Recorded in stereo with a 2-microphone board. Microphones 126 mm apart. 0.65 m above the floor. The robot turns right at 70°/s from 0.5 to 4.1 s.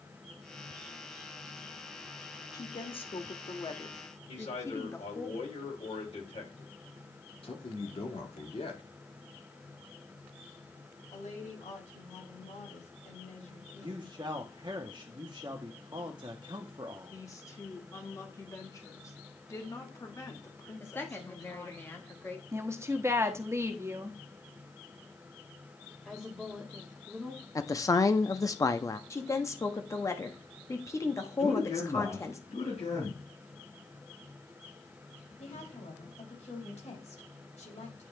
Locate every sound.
2.5 s a woman speaking: 40° left, 1.0 m; by 5.3 s 150° left, 1.0 m
4.3 s a man speaking: 60° left (ahead or behind), 2.5 m
7.4 s a man speaking: 50° left (ahead or behind), 1.6 m
11.1 s a woman speaking: 70° left (ahead or behind), 3 m
13.8 s a man speaking: 40° right (ahead or behind), 0.8 m
17.1 s a woman speaking: 25° left (ahead or behind), 1.2 m
20.8 s a woman speaking: 15° left (ahead or behind), 1.2 m
22.5 s a woman speaking: 25° right (ahead or behind), 0.9 m
26.1 s a woman speaking: 5° left (ahead or behind), 1.4 m
27.6 s a man speaking: 25° left (ahead or behind), 0.6 m
29.1 s a woman speaking: 25° left (ahead or behind), 0.9 m
31.4 s a man speaking: 65° left (ahead or behind), 6 m
35.4 s a woman speaking: 65° left (ahead or behind), 3.5 m